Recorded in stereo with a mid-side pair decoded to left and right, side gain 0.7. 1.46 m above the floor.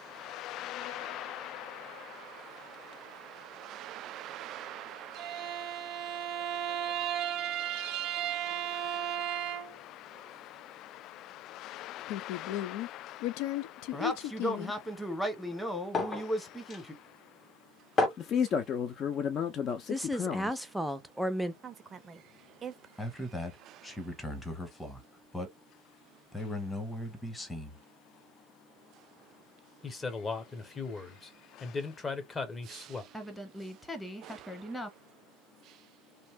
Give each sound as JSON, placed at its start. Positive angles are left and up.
{"t": 5.2, "sound": "a violin", "azimuth_deg": -60, "distance_m": 0.7}
{"t": 12.1, "sound": "a woman speaking", "azimuth_deg": 70, "distance_m": 0.6}
{"t": 13.9, "sound": "a man speaking", "azimuth_deg": 5, "distance_m": 1.0}
{"t": 15.9, "sound": "a clink", "azimuth_deg": 30, "distance_m": 1.0}
{"t": 18.2, "sound": "a man speaking", "azimuth_deg": 40, "distance_m": 0.6}
{"t": 19.9, "sound": "a woman speaking", "azimuth_deg": -5, "distance_m": 0.6}
{"t": 21.6, "sound": "a woman speaking", "azimuth_deg": -30, "distance_m": 0.5}
{"t": 23.0, "sound": "a man speaking", "azimuth_deg": 5, "distance_m": 1.1}
{"t": 29.8, "sound": "a man speaking", "azimuth_deg": 20, "distance_m": 1.0}
{"t": 33.1, "sound": "a woman speaking", "azimuth_deg": 5, "distance_m": 1.1}